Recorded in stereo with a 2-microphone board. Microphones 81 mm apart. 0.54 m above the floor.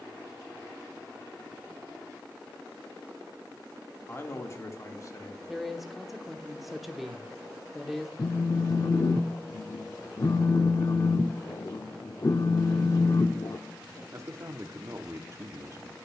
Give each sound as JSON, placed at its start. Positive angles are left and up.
{"t": 4.1, "sound": "a man speaking", "side_deg": 30, "distance_m": 1.3}
{"t": 5.5, "sound": "a man speaking", "side_deg": 0, "distance_m": 1.0}
{"t": 8.2, "sound": "a phone buzzing", "side_deg": 45, "distance_m": 0.5}
{"t": 14.1, "sound": "a man speaking", "side_deg": -35, "distance_m": 0.8}